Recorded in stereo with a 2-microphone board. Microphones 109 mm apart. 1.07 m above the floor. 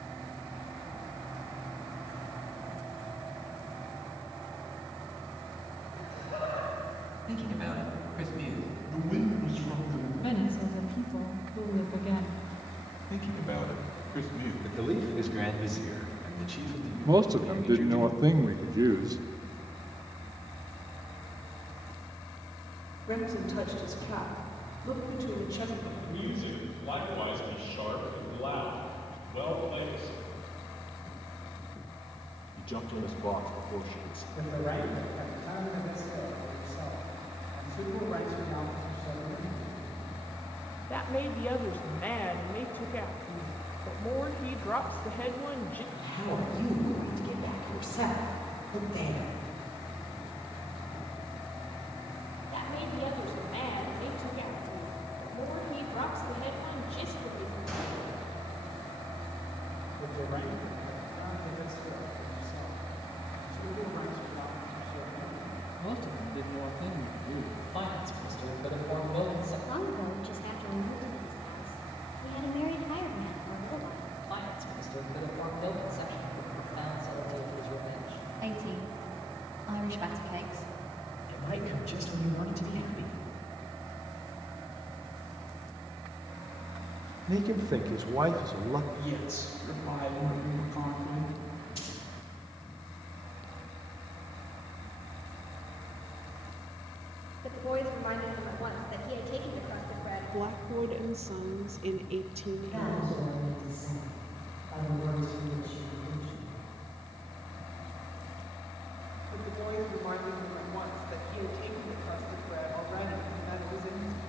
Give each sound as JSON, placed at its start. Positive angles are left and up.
{"t": 6.0, "sound": "laughter", "side_deg": 70, "distance_m": 4.0}
{"t": 7.3, "sound": "a man speaking", "side_deg": -5, "distance_m": 3.5}
{"t": 8.9, "sound": "a man speaking", "side_deg": 0, "distance_m": 5.0}
{"t": 10.2, "sound": "a woman speaking", "side_deg": 55, "distance_m": 1.1}
{"t": 13.1, "sound": "a man speaking", "side_deg": 25, "distance_m": 1.4}
{"t": 14.6, "sound": "a man speaking", "side_deg": 0, "distance_m": 1.6}
{"t": 17.1, "sound": "a man speaking", "side_deg": -35, "distance_m": 0.5}
{"t": 23.1, "sound": "a woman speaking", "side_deg": 35, "distance_m": 3.0}
{"t": 25.8, "sound": "a man speaking", "side_deg": 70, "distance_m": 5.0}
{"t": 32.6, "sound": "a man speaking", "side_deg": 50, "distance_m": 1.3}
{"t": 34.4, "sound": "a man speaking", "side_deg": 25, "distance_m": 4.0}
{"t": 40.9, "sound": "a woman speaking", "side_deg": 15, "distance_m": 0.8}
{"t": 45.9, "sound": "a woman speaking", "side_deg": 50, "distance_m": 3.5}
{"t": 52.5, "sound": "a woman speaking", "side_deg": 75, "distance_m": 2.0}
{"t": 57.7, "sound": "a gunshot", "side_deg": 5, "distance_m": 4.5}
{"t": 60.0, "sound": "a man speaking", "side_deg": 55, "distance_m": 3.5}
{"t": 65.8, "sound": "a man speaking", "side_deg": 55, "distance_m": 1.3}
{"t": 67.6, "sound": "a man speaking", "side_deg": 80, "distance_m": 4.5}
{"t": 69.7, "sound": "a woman speaking", "side_deg": 55, "distance_m": 1.0}
{"t": 74.2, "sound": "a man speaking", "side_deg": 55, "distance_m": 3.0}
{"t": 78.4, "sound": "a woman speaking", "side_deg": -25, "distance_m": 1.4}
{"t": 81.3, "sound": "a man speaking", "side_deg": 80, "distance_m": 2.5}
{"t": 87.3, "sound": "a man speaking", "side_deg": -40, "distance_m": 0.7}
{"t": 88.9, "sound": "a woman speaking", "side_deg": 25, "distance_m": 2.0}
{"t": 91.8, "sound": "a dropped coin", "side_deg": 65, "distance_m": 3.5}
{"t": 97.4, "sound": "a woman speaking", "side_deg": 70, "distance_m": 2.5}
{"t": 100.3, "sound": "a woman speaking", "side_deg": -75, "distance_m": 0.6}
{"t": 102.7, "sound": "a woman speaking", "side_deg": 15, "distance_m": 5.0}
{"t": 109.3, "sound": "a woman speaking", "side_deg": 80, "distance_m": 2.5}